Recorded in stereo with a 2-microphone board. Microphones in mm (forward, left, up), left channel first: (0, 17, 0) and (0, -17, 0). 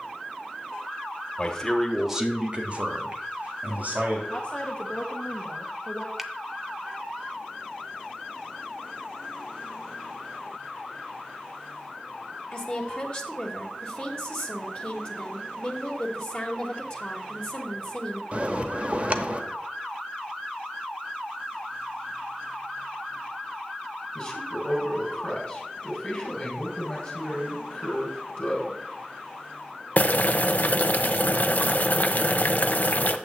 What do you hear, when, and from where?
1.4 s a man speaking: 20° left (ahead or behind), 1.2 m; by 4.2 s 50° right (ahead or behind), 2.5 m
4.3 s a woman speaking: 35° left (ahead or behind), 1.3 m
6.2 s a finger snap: centre (ahead or behind), 0.7 m
12.5 s a woman speaking: 35° left (ahead or behind), 1.0 m
18.3 s a bell: 40° right (ahead or behind), 0.7 m
24.1 s a man speaking: 30° left (ahead or behind), 3.5 m
30.0 s boiling: 55° left (ahead or behind), 0.6 m